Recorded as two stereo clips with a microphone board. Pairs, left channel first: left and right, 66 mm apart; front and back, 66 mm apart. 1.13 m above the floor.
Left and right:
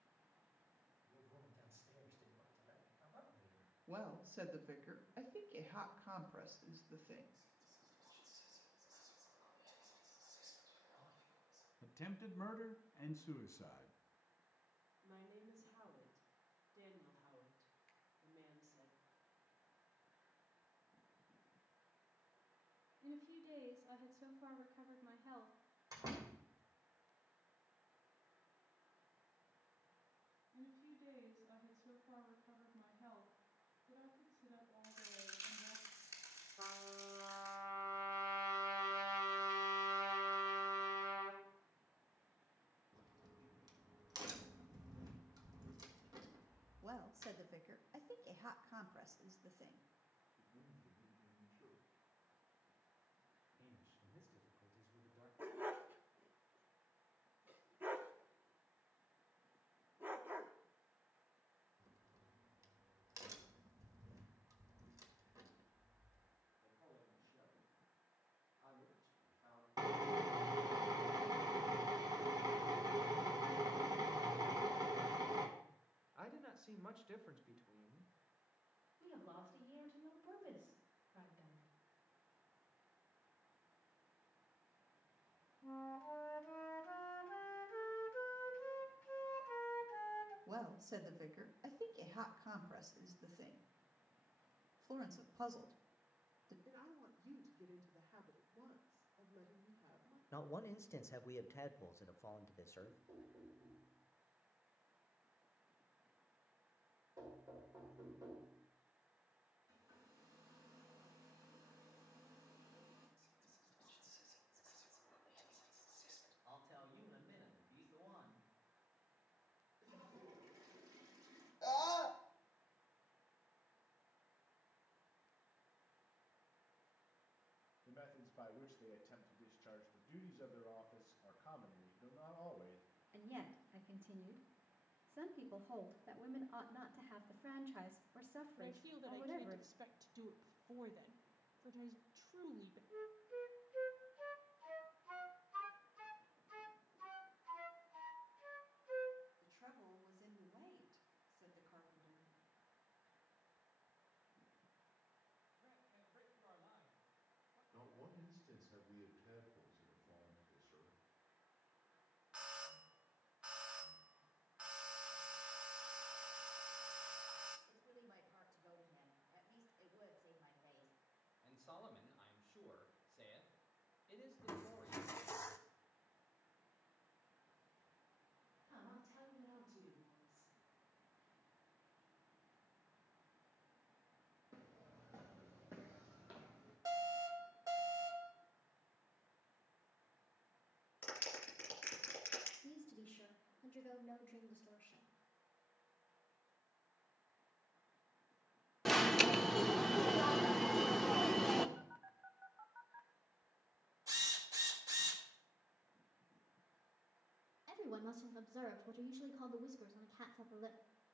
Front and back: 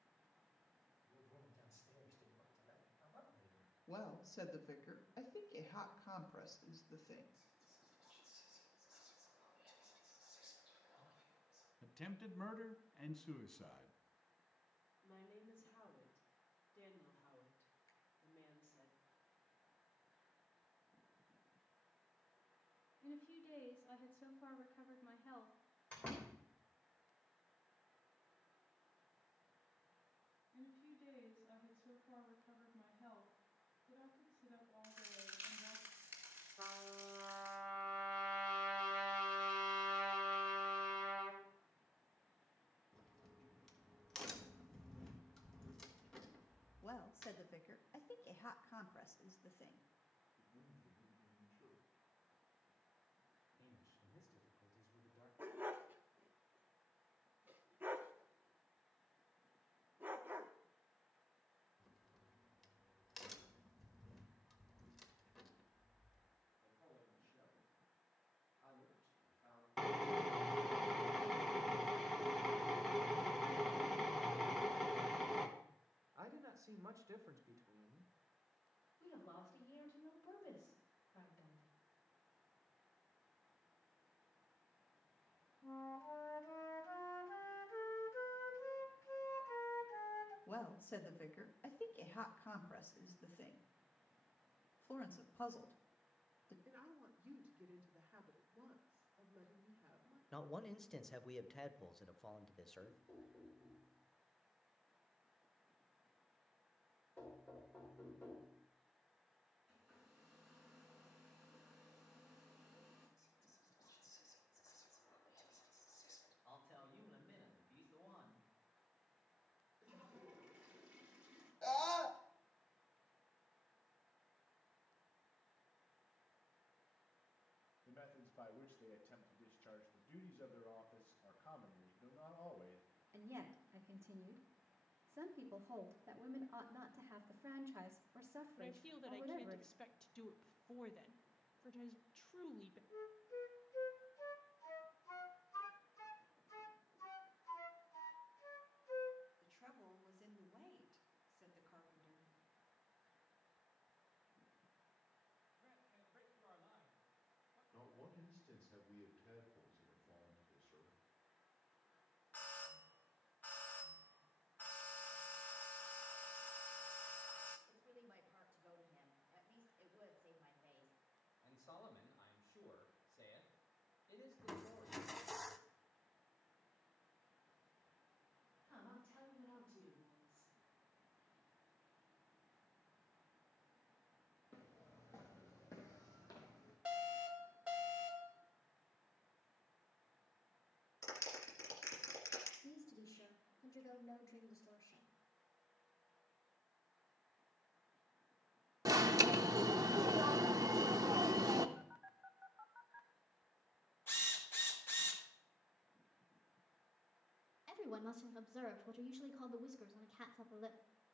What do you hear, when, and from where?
1.1 s a man speaking: 40° right, 6 m
3.9 s a woman speaking: 30° right, 1.1 m
7.3 s whispering: 90° right, 5.5 m
11.8 s a man speaking: 80° left, 0.8 m
15.0 s a woman speaking: 55° right, 3 m
17.9 s a finger snap: 10° left, 1.8 m
23.0 s a woman speaking: 60° right, 2.0 m
25.9 s a door slam: 70° right, 3 m
30.5 s a woman speaking: 70° right, 6 m
34.8 s a crack: 120° right, 2 m
36.6 s a trumpet: 75° right, 2.5 m
42.9 s a crack: 80° right, 1.4 m
46.8 s a woman speaking: 50° right, 0.9 m
50.4 s a man speaking: 55° right, 6.5 m
53.6 s a man speaking: 35° right, 2.5 m
55.4 s a dog barking: 135° right, 0.7 m
61.8 s a crack: 85° right, 1.2 m
66.6 s a man speaking: 70° right, 7.5 m
69.8 s a drill: 85° right, 1.2 m
76.2 s a man speaking: 165° right, 1.1 m
79.0 s a woman speaking: 40° right, 4 m
85.6 s a flute: 25° left, 1.4 m
90.5 s a woman speaking: 65° right, 1.1 m
96.7 s a woman speaking: 110° right, 2 m
100.3 s a man speaking: 80° left, 0.6 m
102.8 s knocking: 65° right, 3 m
109.7 s a hair dryer: 90° right, 6 m
113.2 s whispering: 15° left, 2.5 m
116.4 s a man speaking: 65° right, 5.5 m
119.8 s a toilet flushing: 105° right, 1.7 m
121.6 s a scream: 65° left, 0.6 m
127.9 s a man speaking: 35° left, 1.0 m
133.1 s a woman speaking: 140° right, 1.3 m
138.6 s a woman speaking: 80° right, 0.7 m
142.9 s a flute: 20° right, 0.7 m
149.4 s a woman speaking: 90° right, 2 m
155.6 s a man speaking: 90° right, 5.5 m
157.7 s a man speaking: 70° right, 4.5 m
162.3 s a doorbell: 30° right, 0.7 m
167.7 s a woman speaking: 110° right, 3 m
171.4 s a man speaking: 10° left, 2.5 m
174.4 s crushing: 90° left, 0.8 m
178.6 s a woman speaking: 70° right, 6 m
184.5 s footsteps: 60° right, 2.5 m; by 186.8 s 20° right, 3 m
186.8 s an alarm: 105° right, 2 m
191.0 s a clap: 30° left, 1.9 m
192.6 s a woman speaking: 25° left, 3 m
198.8 s an alarm: 175° left, 0.5 m
201.8 s a phone buzzing: 115° right, 0.6 m
204.1 s a drill: 55° right, 1.4 m
207.7 s a woman speaking: 100° right, 1.5 m